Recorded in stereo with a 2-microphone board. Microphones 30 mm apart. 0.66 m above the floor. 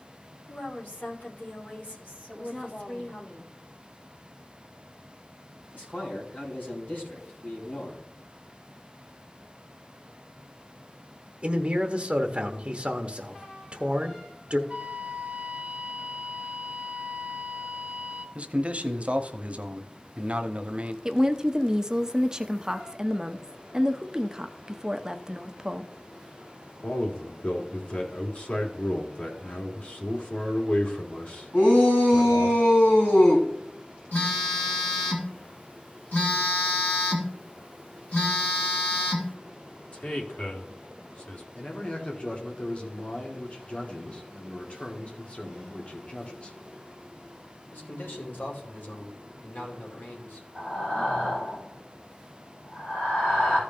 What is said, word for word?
Two hours south of the Oasis. So it was not three. The Squire, God of his own district, we ignore. In the mirror of the soda fountain, he saw himself, torn, dirt. His condition is also his own, and not another man. It went through the measles and the chickenpox and the mumps and the whooping cough before it left the North Pole. All of them built with that outside world that now is so far away from us. Ooh! Take her, says. In every act of judgment there is a mind which judges, and the returns concerning which it judges. His condition is also his own, and not another man's.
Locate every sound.
0.5 s a woman speaking: 65° left (ahead or behind), 2.5 m
2.3 s a woman speaking: 70° left (ahead or behind), 4.5 m
5.7 s a man speaking: 70° left (ahead or behind), 4.5 m
11.4 s a man speaking: 35° right (ahead or behind), 1.0 m
14.7 s a flute: 35° right (ahead or behind), 1.8 m
18.4 s a man speaking: 45° right (ahead or behind), 0.9 m
21.1 s a woman speaking: 20° right (ahead or behind), 0.7 m
26.8 s a man speaking: 55° left (ahead or behind), 2 m
31.5 s a shout: 75° left (ahead or behind), 5 m
34.1 s a phone buzzing: 80° left, 3.5 m
39.9 s a man speaking: 50° left (ahead or behind), 1.8 m
41.6 s a man speaking: 40° left (ahead or behind), 1.8 m
47.7 s a man speaking: 75° left (ahead or behind), 2.5 m
50.5 s breathing: 60° left (ahead or behind), 5 m